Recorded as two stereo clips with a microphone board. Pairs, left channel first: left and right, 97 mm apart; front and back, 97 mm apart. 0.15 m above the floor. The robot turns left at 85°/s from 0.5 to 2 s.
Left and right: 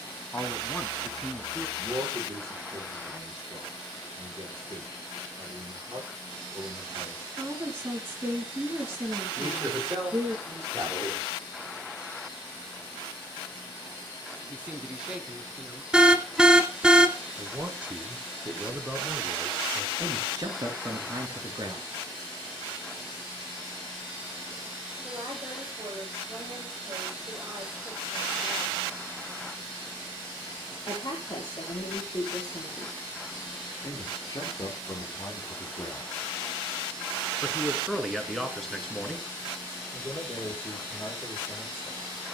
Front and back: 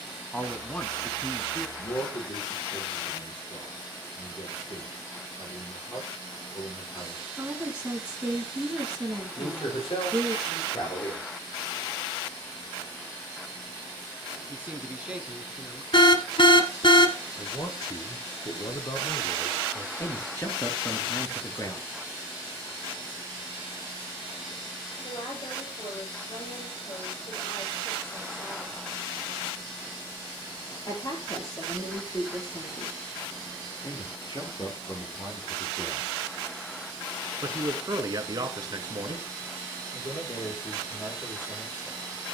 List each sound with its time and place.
0.3 s a man speaking: 70° left, 1.0 m; by 1.7 s 30° right, 1.0 m
1.8 s a man speaking: 15° right, 8 m; by 7.3 s 35° right, 8 m
7.4 s a woman speaking: 120° right, 1.7 m
9.4 s a man speaking: 25° right, 8.5 m
14.5 s a man speaking: 135° right, 1.1 m
15.9 s an alarm: 10° right, 1.3 m
17.4 s a man speaking: 20° right, 1.6 m
20.0 s a man speaking: 55° right, 2.5 m
25.0 s a woman speaking: 30° right, 8.5 m
30.9 s a woman speaking: 50° left, 4.5 m
33.8 s a man speaking: 40° left, 4 m
37.4 s a man speaking: straight behind, 2 m
39.9 s a man speaking: 25° left, 4.5 m